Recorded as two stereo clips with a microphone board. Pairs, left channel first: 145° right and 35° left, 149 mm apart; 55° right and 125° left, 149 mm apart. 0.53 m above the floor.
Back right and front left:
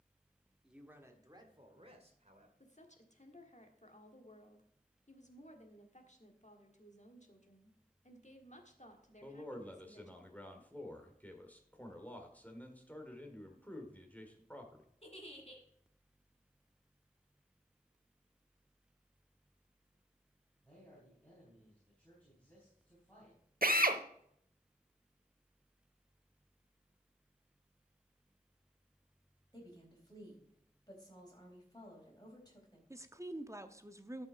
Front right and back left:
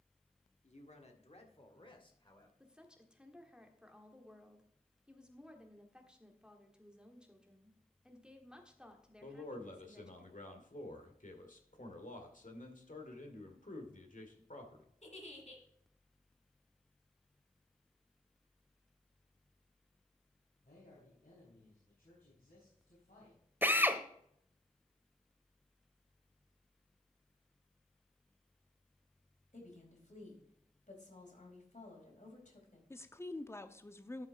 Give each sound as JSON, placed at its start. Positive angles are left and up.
{"t": 0.6, "sound": "a man speaking", "azimuth_deg": -50, "distance_m": 1.5}
{"t": 2.6, "sound": "a woman speaking", "azimuth_deg": -155, "distance_m": 1.5}
{"t": 9.2, "sound": "a man speaking", "azimuth_deg": -65, "distance_m": 1.9}
{"t": 15.0, "sound": "a giggle", "azimuth_deg": -95, "distance_m": 1.7}
{"t": 20.6, "sound": "a man speaking", "azimuth_deg": -65, "distance_m": 4.0}
{"t": 23.6, "sound": "a drill", "azimuth_deg": 45, "distance_m": 0.9}
{"t": 29.5, "sound": "a woman speaking", "azimuth_deg": -85, "distance_m": 4.0}
{"t": 32.9, "sound": "a woman speaking", "azimuth_deg": -5, "distance_m": 0.7}